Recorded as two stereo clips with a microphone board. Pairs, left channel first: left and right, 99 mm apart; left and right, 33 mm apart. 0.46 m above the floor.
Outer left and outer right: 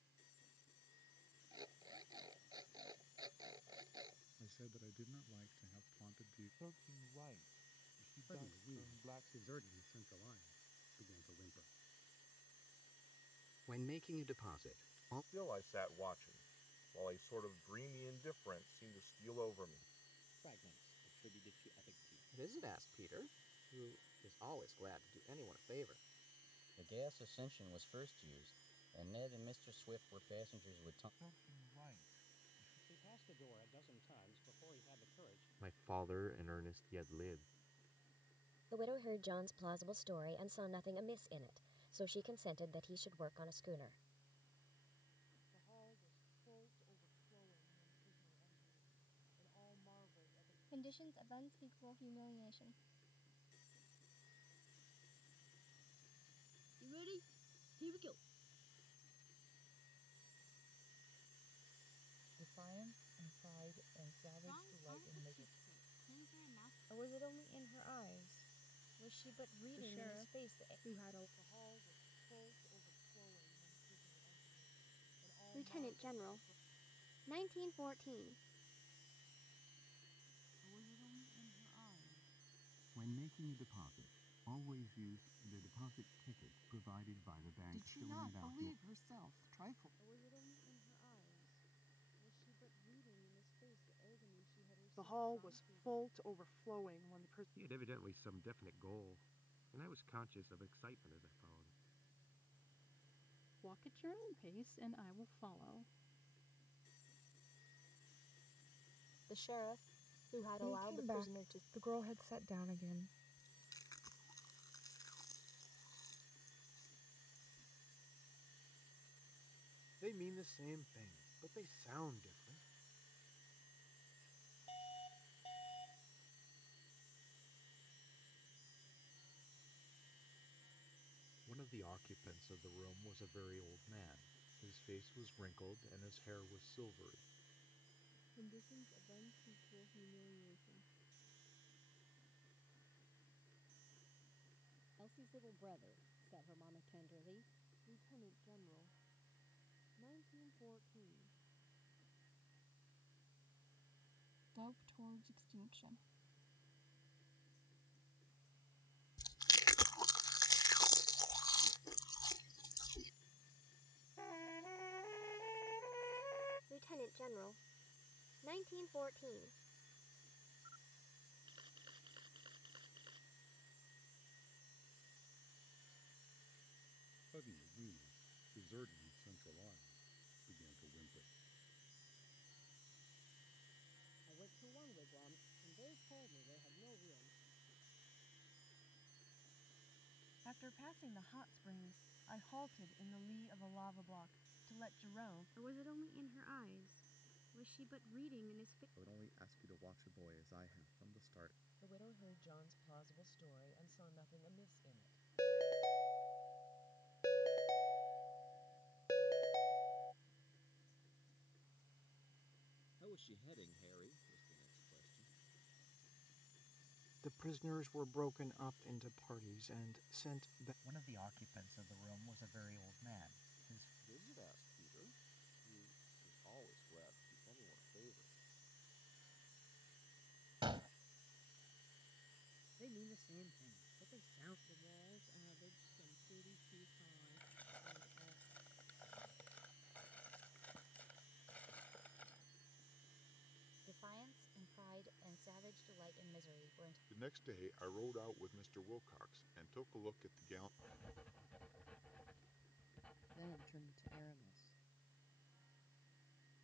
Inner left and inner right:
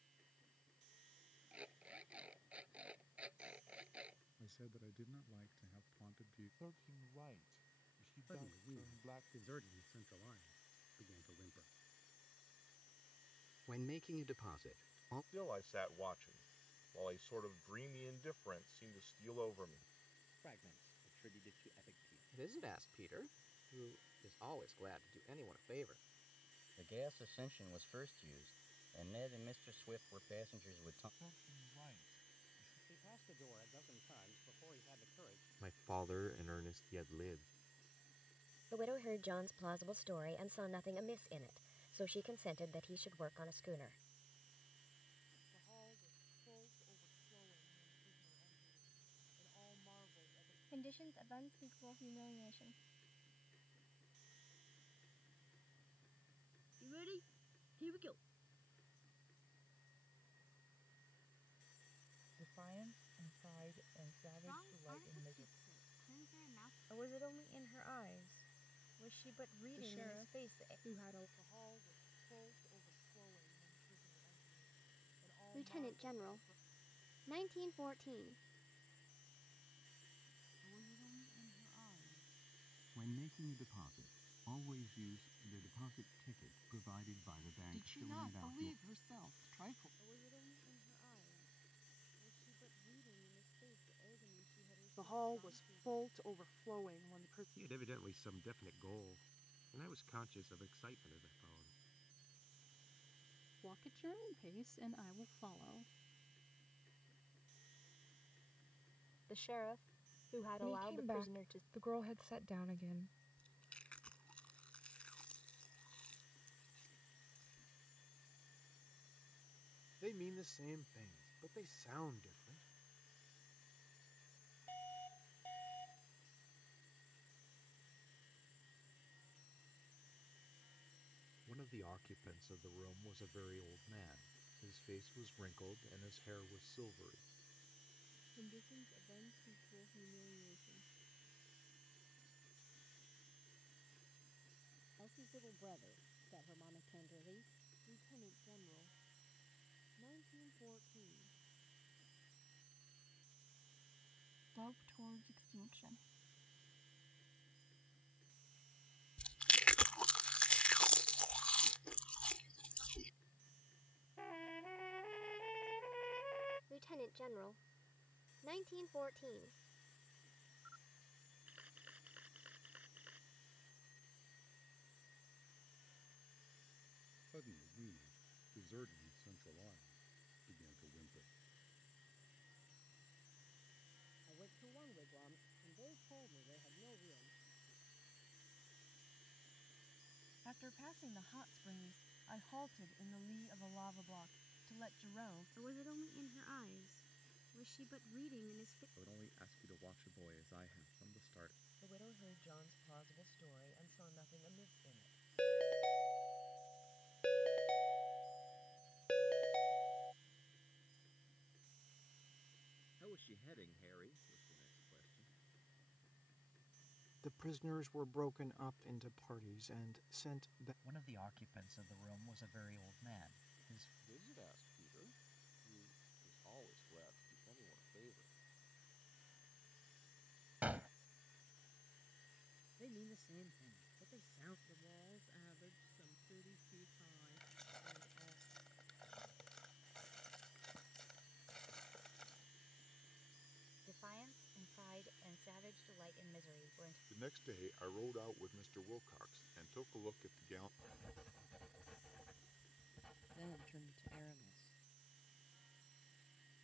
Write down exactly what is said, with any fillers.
I said that I did not like to have Pontabuque. Working right. She Suddenly, we, black. Deserting Central Line, began to whimper. When making a deposit, all still I sat watching, while a sort of dreamy indifference seemed to steal over me. Fragments attributed to Epictetus. Visit asked Peter, who is always glad to do anyone a favor. The gas ascension was first used, and Ned and Mister Swift were passengers with Tom. Right. He passed the door a dozen times before he had the courage. My father and Ernest yet lived. The widow heard John's plausible story and saw nothing amiss in it, so she consented that he should work on a schooner. The hall was full to overflowing when the prisoner entered, and all marveled at the conditions of unspeakable humiliation. You ready? Here we go. Defiance and pride and savage delight in making. Or was it only in her eyes? Was she but reading the sheriff in his face? Who had a the hall was full to overflowing when the prisoner entered, and all Lieutenant General, nineteen fourteen. Or was it only in her eyes? When making a deposit, always use the deposit ticket provided by the bank. Did she not believe herself to trifle? Or was it only in her eyes? Was she but reading in his face the agony she had received? The hall was full to overflowing when the person. He had evidently some definite goal, and I was conscious of excitement as I followed him. Walk at your own pace, and I will follow. The sheriff, who had when allowed the back, prisoner to. The girl had sat down again. They mean the same things, but they sound different. One of the occupants of the room was a very old man. His face was wrinkled and his hair was silvery. Conditions of unspeakable humiliation. Elsie's little brother, said her mama tenderly. Lieutenant General, nineteen fourteen. Dark towards extinction. Lieutenant General, nineteen fourteen. Suddenly we, deserting Central Line, began to whimper. I went to one wigwam, and they told me they had no room. After passing the hot springs, I halted in the lee of a lava block to let Jerome. Or was it only in her eyes? Was she but reading in his face? I would only ask you to watch a boy as I have from the start. The widow heard John's plausible story and saw nothing amiss in it. How was she heading, Harry? Was the next question. The prisoners were broken up into parties and sent back. One of the occupants of the room was a very old man. His visit asked Peter, who is always glad to do anyone a favor. They mean the same things, but they sound. The walls averaged some thirty feet high, and all. Defiance and pride and savage delight in misery were in. The next day I rode out with Mister Wilcox and took a look at the gallant. Then turned to Aramis.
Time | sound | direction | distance
1.5 | an alarm clock | 45° right (ahead or behind) | ?
4.4 | a man speaking | centre (ahead or behind) | ?
6.6 | a man speaking | 15° right (ahead or behind) | ?
8.3 | a man speaking | 40° left (ahead or behind) | ?
13.7 | a man speaking | 5° right (ahead or behind) | ?
15.3 | a man speaking | 30° left (ahead or behind) | ?
20.4 | a man speaking | 80° left | ?
22.3 | a man speaking | 35° right (ahead or behind) | ?
26.8 | a man speaking | 60° right (ahead or behind) | ?
31.2 | a man speaking | 25° right (ahead or behind) | ?
32.9 | a man speaking | 80° left | ?
35.6 | a man speaking | 15° right (ahead or behind) | ?
38.7 | a woman speaking | 55° right (ahead or behind) | ?
45.5 | a woman speaking | 75° left (ahead or behind) | ?
50.7 | a woman speaking | 60° left (ahead or behind) | ?
56.8 | a child speaking | 60° right (ahead or behind) | ?
62.4 | a woman speaking | 55° right (ahead or behind) | ?
64.5 | a woman speaking | 75° left (ahead or behind) | ?
66.9 | a woman speaking | 65° left (ahead or behind) | ?
69.8 | a woman speaking | 15° left (ahead or behind) | ?
71.4 | a woman speaking | 80° left | ?
75.5 | a woman speaking | 10° left (ahead or behind) | ?
80.6 | a woman speaking | 5° right (ahead or behind) | ?
83.0 | a man speaking | 30° right (ahead or behind) | ?
87.7 | a woman speaking | 30° right (ahead or behind) | ?
90.0 | a woman speaking | 40° left (ahead or behind) | ?
95.0 | a woman speaking | 10° left (ahead or behind) | ?
97.6 | a man speaking | 20° right (ahead or behind) | ?
103.6 | a woman speaking | 15° left (ahead or behind) | ?
109.3 | a woman speaking | 50° left (ahead or behind) | ?
110.6 | a woman speaking | 30° right (ahead or behind) | ?
113.4 | chewing | 40° left (ahead or behind) | ?
120.0 | a man speaking | 15° right (ahead or behind) | ?
124.7 | an alarm | 85° left | ?
131.5 | a man speaking | 10° left (ahead or behind) | ?
138.4 | a woman speaking | 40° left (ahead or behind) | ?
145.0 | a woman speaking | 10° right (ahead or behind) | ?
147.9 | a woman speaking | 10° left (ahead or behind) | ?
154.6 | a woman speaking | 70° right (ahead or behind) | ?
159.2 | chewing | 40° left (ahead or behind) | ?
164.2 | a trumpet | 30° left (ahead or behind) | ?
166.7 | a woman speaking | 20° left (ahead or behind) | ?
170.7 | a camera shutter | 55° right (ahead or behind) | ?
177.3 | a man speaking | 10° right (ahead or behind) | ?
184.3 | a man speaking | 50° left (ahead or behind) | ?
190.4 | a woman speaking | 15° left (ahead or behind) | ?
195.6 | a woman speaking | 15° right (ahead or behind) | ?
199.0 | a man speaking | 35° right (ahead or behind) | ?
201.8 | a woman speaking | 55° left (ahead or behind) | ?
205.4 | a ringtone | 35° left (ahead or behind) | ?
213.0 | a man speaking | 75° left (ahead or behind) | ?
217.2 | a man speaking | 10° left (ahead or behind) | ?
220.8 | a man speaking | 25° right (ahead or behind) | ?
224.0 | a man speaking | 35° left (ahead or behind) | ?
230.6 | a gunshot | 55° right (ahead or behind) | ?
232.8 | a man speaking | 5° right (ahead or behind) | ?
234.7 | a woman speaking | 80° left | ?
237.4 | keys jangling | 15° left (ahead or behind) | ?
243.9 | a woman speaking | 50° right (ahead or behind) | ?
247.1 | a man speaking | centre (ahead or behind) | ?
250.8 | writing | 10° left (ahead or behind) | ?
253.3 | a woman speaking | 30° left (ahead or behind) | ?